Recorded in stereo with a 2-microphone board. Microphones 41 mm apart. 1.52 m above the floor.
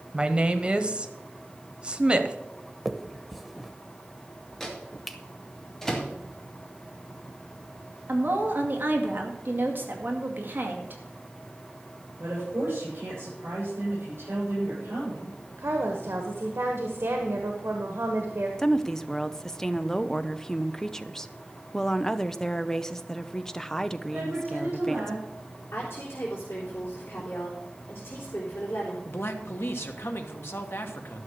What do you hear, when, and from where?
0.1 s a woman speaking: 25° right (ahead or behind), 0.9 m
2.9 s a finger snap: centre (ahead or behind), 1.0 m
4.6 s a microwave: 10° left (ahead or behind), 2.0 m
8.1 s a woman speaking: 55° right (ahead or behind), 2 m
12.2 s a woman speaking: 60° right (ahead or behind), 6.5 m
15.6 s a woman speaking: 90° right, 1.5 m
18.6 s a woman speaking: 10° left (ahead or behind), 0.7 m
24.1 s a woman speaking: 35° right (ahead or behind), 5 m
25.7 s a woman speaking: 75° left (ahead or behind), 3.5 m
29.1 s a man speaking: 70° left (ahead or behind), 1.4 m